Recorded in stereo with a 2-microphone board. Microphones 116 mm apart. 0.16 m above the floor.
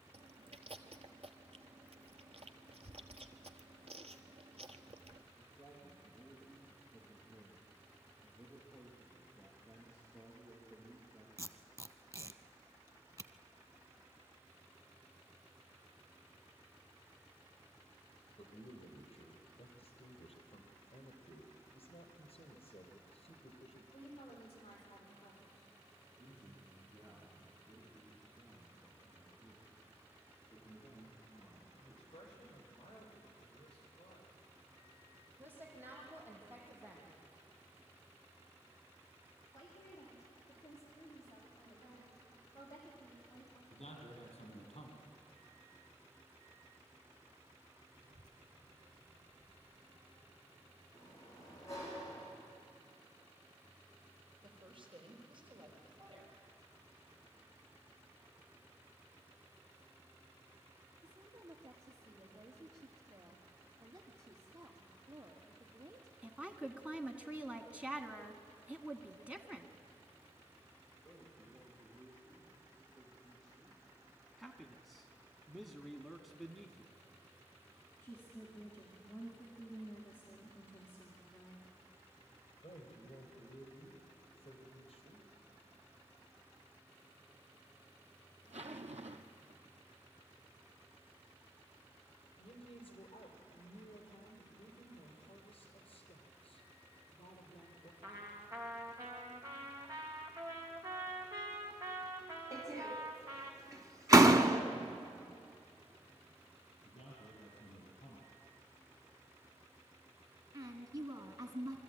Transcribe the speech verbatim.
The real literature that distinguished from anecdote is not concerned itself with superficial. Will you follow me to my former cottage? Easy, yeah. Expression of violence is surprise. This technical and tech event. Quite very nice. The prince threw himself on the ground. Well, definitely. The doctor had some more tongue. First thing is to light the fire. Cassandra looked up to see a rosy-cheeked girl, a little too stout, Lord, with a great... If I could climb a tree like Chatterer, it would be different. Happiness. Misery lurks beneath you. She stood rigid, wonderfully nervously into a seat around. Oh, you want to live here? Indians were out in New York Home reaping their harvest of stones. All of them were and you are as much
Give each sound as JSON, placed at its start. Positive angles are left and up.
{"t": 0.1, "sound": "chewing", "side_deg": -65, "distance_m": 1.2}
{"t": 5.4, "sound": "a man speaking", "side_deg": -5, "distance_m": 4.0}
{"t": 11.4, "sound": "tape being pulled", "side_deg": -30, "distance_m": 0.8}
{"t": 18.4, "sound": "a man speaking", "side_deg": 55, "distance_m": 3.5}
{"t": 23.9, "sound": "a woman speaking", "side_deg": 45, "distance_m": 7.0}
{"t": 26.2, "sound": "a man speaking", "side_deg": 10, "distance_m": 8.0}
{"t": 31.8, "sound": "a man speaking", "side_deg": 50, "distance_m": 7.0}
{"t": 35.4, "sound": "a woman speaking", "side_deg": -20, "distance_m": 5.5}
{"t": 39.5, "sound": "a woman speaking", "side_deg": 30, "distance_m": 8.0}
{"t": 43.7, "sound": "a man speaking", "side_deg": 65, "distance_m": 5.5}
{"t": 48.0, "sound": "a child speaking", "side_deg": -55, "distance_m": 1.4}
{"t": 50.9, "sound": "a sliding door", "side_deg": 30, "distance_m": 10.0}
{"t": 54.4, "sound": "a woman speaking", "side_deg": -45, "distance_m": 4.0}
{"t": 61.0, "sound": "a woman speaking", "side_deg": -40, "distance_m": 3.5}
{"t": 66.2, "sound": "a woman speaking", "side_deg": -10, "distance_m": 1.4}
{"t": 71.0, "sound": "a man speaking", "side_deg": 5, "distance_m": 7.5}
{"t": 74.4, "sound": "a man speaking", "side_deg": 0, "distance_m": 1.2}
{"t": 78.0, "sound": "a woman speaking", "side_deg": 20, "distance_m": 2.0}
{"t": 82.6, "sound": "a man speaking", "side_deg": 55, "distance_m": 4.5}
{"t": 88.5, "sound": "a zipper", "side_deg": -75, "distance_m": 1.5}
{"t": 92.4, "sound": "a woman speaking", "side_deg": 50, "distance_m": 4.0}
{"t": 98.0, "sound": "a trumpet", "side_deg": -30, "distance_m": 3.5}
{"t": 102.5, "sound": "a door slam", "side_deg": -30, "distance_m": 1.1}
{"t": 106.8, "sound": "a man speaking", "side_deg": 60, "distance_m": 3.5}
{"t": 110.5, "sound": "a woman speaking", "side_deg": -35, "distance_m": 1.6}